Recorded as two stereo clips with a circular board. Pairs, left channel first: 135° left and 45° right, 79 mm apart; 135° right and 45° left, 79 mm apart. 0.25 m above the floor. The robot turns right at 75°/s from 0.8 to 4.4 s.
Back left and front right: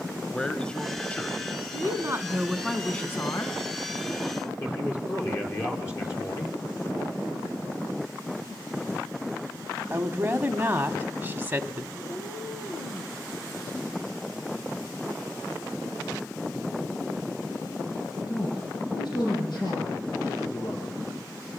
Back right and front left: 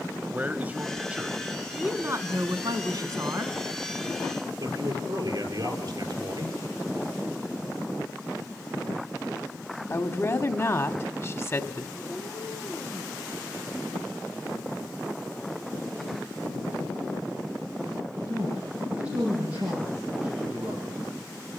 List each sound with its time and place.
0.3 s a man speaking: 75° left, 1.0 m; by 1.4 s 120° left, 1.0 m
1.7 s a woman speaking: 30° right, 2.0 m; by 3.6 s 110° left, 2.0 m
4.6 s a man speaking: 80° left, 6 m
9.9 s a woman speaking: 100° right, 1.3 m
12.0 s a cat meowing: 160° left, 4 m
18.3 s a man speaking: 115° left, 7.5 m